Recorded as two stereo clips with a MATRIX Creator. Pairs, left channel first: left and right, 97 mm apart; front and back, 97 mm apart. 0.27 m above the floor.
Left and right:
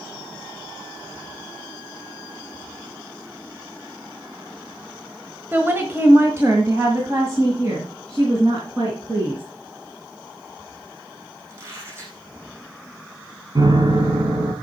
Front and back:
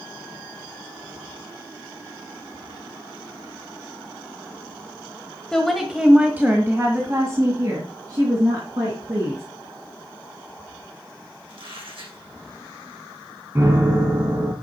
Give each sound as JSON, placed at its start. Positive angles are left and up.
{"t": 5.5, "sound": "a woman speaking", "azimuth_deg": -75, "distance_m": 1.5}
{"t": 11.5, "sound": "a squeak", "azimuth_deg": -155, "distance_m": 7.5}
{"t": 13.6, "sound": "a piano", "azimuth_deg": -125, "distance_m": 2.0}